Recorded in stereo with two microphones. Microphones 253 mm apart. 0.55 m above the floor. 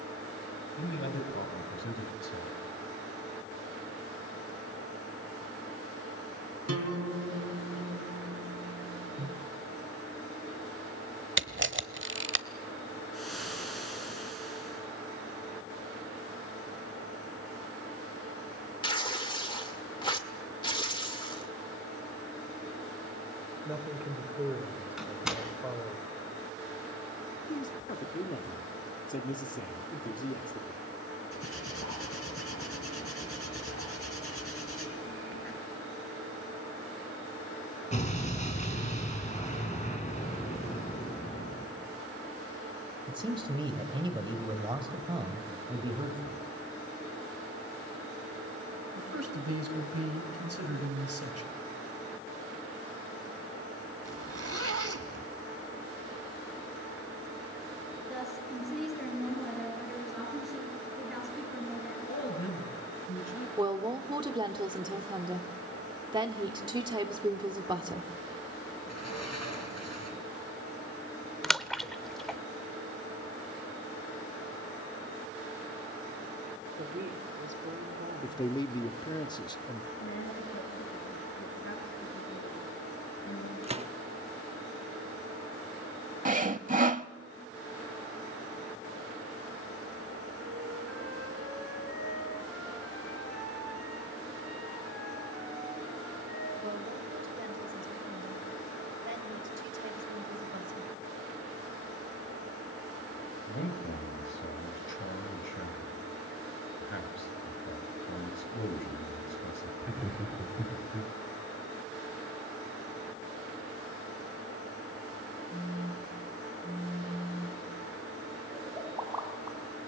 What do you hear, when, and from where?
0.8 s a man speaking: 50° left (ahead or behind), 4 m; by 2.6 s 65° left (ahead or behind), 3 m
6.7 s a guitar: 75° right (ahead or behind), 4 m
11.4 s a camera shutter: 50° right (ahead or behind), 0.9 m
13.1 s frying: centre (ahead or behind), 5 m
18.8 s tearing paper: 20° left (ahead or behind), 1.7 m
23.6 s a man speaking: 5° right (ahead or behind), 2 m
25.0 s a door slam: centre (ahead or behind), 3.5 m
27.5 s a man speaking: 30° left (ahead or behind), 1.2 m
31.3 s cutlery clinking: 60° left (ahead or behind), 5 m
37.9 s an explosion: 30° left (ahead or behind), 4.5 m
43.1 s a man speaking: 20° right (ahead or behind), 2.5 m
49.0 s a man speaking: 75° right (ahead or behind), 3.5 m
54.0 s a zipper: 65° right (ahead or behind), 1.5 m
58.1 s a woman speaking: centre (ahead or behind), 8 m
62.1 s a man speaking: 80° left, 6.5 m
63.6 s a woman speaking: 20° right (ahead or behind), 1.2 m
68.8 s a sliding door: 80° left, 6 m
71.4 s a splash: centre (ahead or behind), 0.8 m
76.8 s a woman speaking: 45° right (ahead or behind), 1.9 m
78.2 s a man speaking: 15° left (ahead or behind), 0.6 m
80.0 s a woman speaking: 50° left (ahead or behind), 5 m
83.6 s a gunshot: 25° right (ahead or behind), 0.6 m
86.2 s sawing: 30° right (ahead or behind), 0.6 m
90.3 s a flute: 65° right (ahead or behind), 8 m
96.6 s a woman speaking: 50° right (ahead or behind), 2.5 m
103.5 s a man speaking: 50° left (ahead or behind), 3 m
109.8 s laughter: 5° right (ahead or behind), 1.4 m
115.5 s a phone buzzing: centre (ahead or behind), 7.5 m
118.5 s a pop: 15° right (ahead or behind), 4 m